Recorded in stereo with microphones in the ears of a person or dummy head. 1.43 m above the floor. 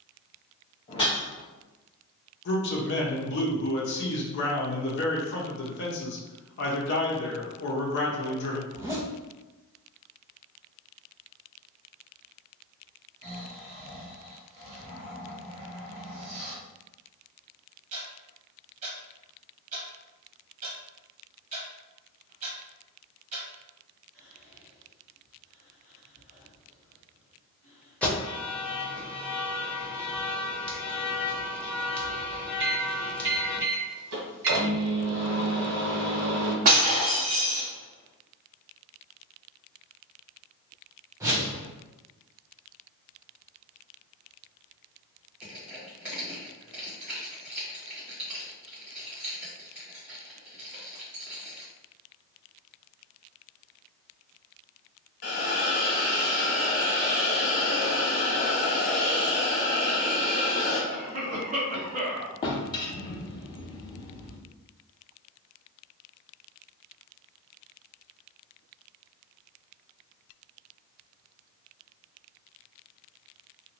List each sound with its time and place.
0.9 s a whoosh: 35° left (ahead or behind), 0.9 m
2.5 s a man speaking: 70° left (ahead or behind), 0.9 m
8.7 s a zipper: 25° right (ahead or behind), 0.7 m
13.2 s snoring: 55° right (ahead or behind), 1.5 m
17.9 s ticking: 45° right (ahead or behind), 0.8 m
24.1 s whispering: 60° left (ahead or behind), 1.6 m
28.0 s an alarm: centre (ahead or behind), 0.7 m
32.6 s a microwave: 80° right, 1.3 m
36.6 s breaking glass: 35° right (ahead or behind), 1.1 m
41.2 s a whoosh: 5° right (ahead or behind), 1.0 m
45.4 s crushing: 5° left (ahead or behind), 1.9 m
55.2 s a hiss: 45° left (ahead or behind), 1.2 m
60.9 s a cough: 35° right (ahead or behind), 1.3 m
62.4 s a drawer: 20° left (ahead or behind), 0.7 m